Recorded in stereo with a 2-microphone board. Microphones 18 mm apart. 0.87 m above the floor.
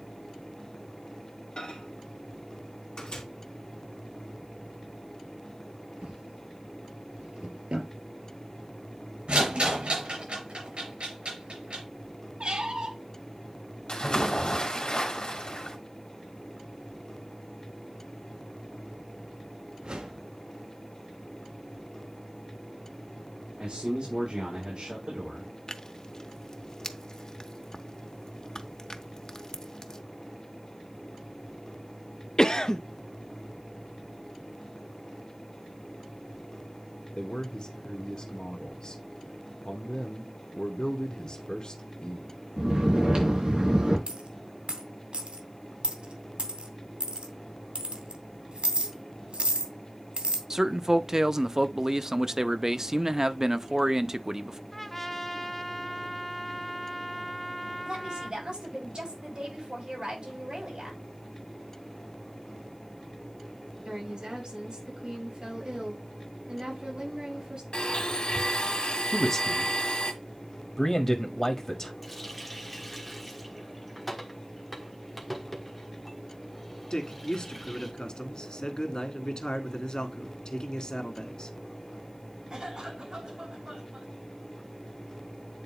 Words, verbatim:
As soon as Morgiana had shut the door, they were his earliest models. On them were builded his first E. Certain folk tales and the folk beliefs on which they were based seem to have been of hoary antiquity before. Let me see, that must have been just the day before he arrived in Euralia. During his absence, the queen fell ill, and after lingering for... Who was he? Brienne didn't like the time. Dick, used to primitive customs, said good night and retired within his alcove, taking his saddlebags.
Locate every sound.
1.6 s a microwave: 55° left (ahead or behind), 1.9 m
6.0 s a drawer: 80° right, 3.5 m
9.3 s a rattle: 80° right, 5 m
12.4 s a squeak: 55° right (ahead or behind), 1.4 m
13.9 s a splash: 55° left (ahead or behind), 2.5 m
19.8 s a whoosh: 65° right (ahead or behind), 1.9 m
23.6 s a man speaking: 65° right (ahead or behind), 4 m
25.7 s tearing paper: 40° left (ahead or behind), 0.7 m
32.4 s a cough: 35° left (ahead or behind), 0.5 m
37.1 s a man speaking: 45° left (ahead or behind), 1.2 m
42.6 s snoring: 45° right (ahead or behind), 3 m
44.1 s a dropped coin: 70° right (ahead or behind), 1.8 m
50.5 s a man speaking: 25° right (ahead or behind), 0.6 m
54.7 s a trumpet: 10° left (ahead or behind), 0.7 m
57.9 s a woman speaking: 60° right (ahead or behind), 5.5 m
63.9 s a woman speaking: 50° right (ahead or behind), 4 m
67.7 s a blender: 75° left (ahead or behind), 1.9 m
69.1 s a man speaking: 30° left (ahead or behind), 1.1 m
72.0 s a running tap: centre (ahead or behind), 1.4 m
76.9 s a man speaking: 50° left (ahead or behind), 1.6 m
82.5 s a cough: 50° right (ahead or behind), 4.5 m